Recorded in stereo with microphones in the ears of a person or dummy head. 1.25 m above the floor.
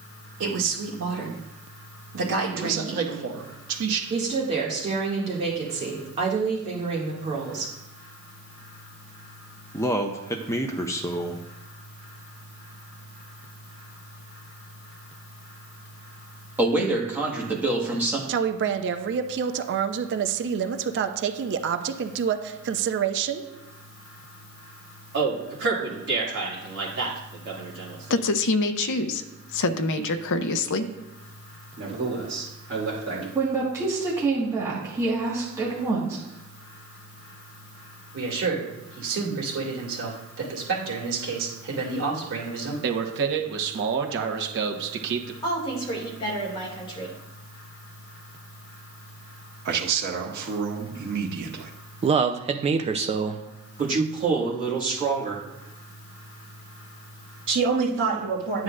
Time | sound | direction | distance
0.4 | a woman speaking | 70° right (ahead or behind) | 2 m
2.6 | a man speaking | 80° right | 1.6 m
4.1 | a woman speaking | 35° right (ahead or behind) | 2 m
9.7 | a man speaking | 15° left (ahead or behind) | 0.5 m
16.6 | a man speaking | 10° right (ahead or behind) | 1.6 m
18.3 | a woman speaking | 55° right (ahead or behind) | 0.6 m
25.1 | a man speaking | 65° right (ahead or behind) | 2.5 m
28.1 | a woman speaking | 65° left (ahead or behind) | 0.6 m
31.8 | a man speaking | 50° right (ahead or behind) | 2.5 m
33.4 | a woman speaking | 15° right (ahead or behind) | 1.7 m
38.1 | a man speaking | 75° right (ahead or behind) | 2.5 m
42.8 | a man speaking | 65° right (ahead or behind) | 1.1 m
45.4 | a woman speaking | 20° left (ahead or behind) | 2.5 m
49.6 | a man speaking | 55° right (ahead or behind) | 1.5 m
52.0 | a man speaking | 35° right (ahead or behind) | 0.6 m
53.8 | a man speaking | 45° right (ahead or behind) | 1.8 m
57.5 | a woman speaking | 65° right (ahead or behind) | 1.8 m